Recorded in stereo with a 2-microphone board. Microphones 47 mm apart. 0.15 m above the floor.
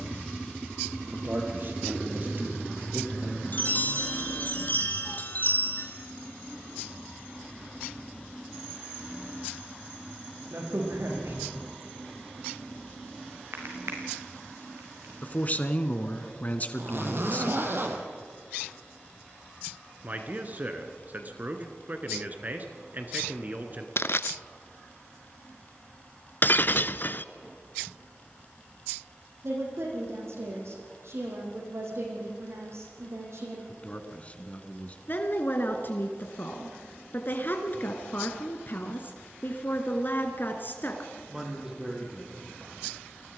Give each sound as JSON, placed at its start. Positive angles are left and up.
{"t": 1.1, "sound": "a man speaking", "side_deg": -50, "distance_m": 4.0}
{"t": 3.5, "sound": "a chime", "side_deg": 40, "distance_m": 2.5}
{"t": 10.5, "sound": "a crack", "side_deg": -65, "distance_m": 6.0}
{"t": 15.2, "sound": "a man speaking", "side_deg": 35, "distance_m": 1.3}
{"t": 16.8, "sound": "a zipper", "side_deg": -55, "distance_m": 2.5}
{"t": 20.0, "sound": "a man speaking", "side_deg": -40, "distance_m": 2.5}
{"t": 24.0, "sound": "crushing", "side_deg": 60, "distance_m": 0.6}
{"t": 26.4, "sound": "breaking glass", "side_deg": 45, "distance_m": 0.5}
{"t": 29.4, "sound": "a woman speaking", "side_deg": -75, "distance_m": 8.0}
{"t": 33.7, "sound": "a man speaking", "side_deg": 30, "distance_m": 1.9}
{"t": 35.1, "sound": "a woman speaking", "side_deg": 45, "distance_m": 2.0}
{"t": 41.3, "sound": "a man speaking", "side_deg": -10, "distance_m": 5.5}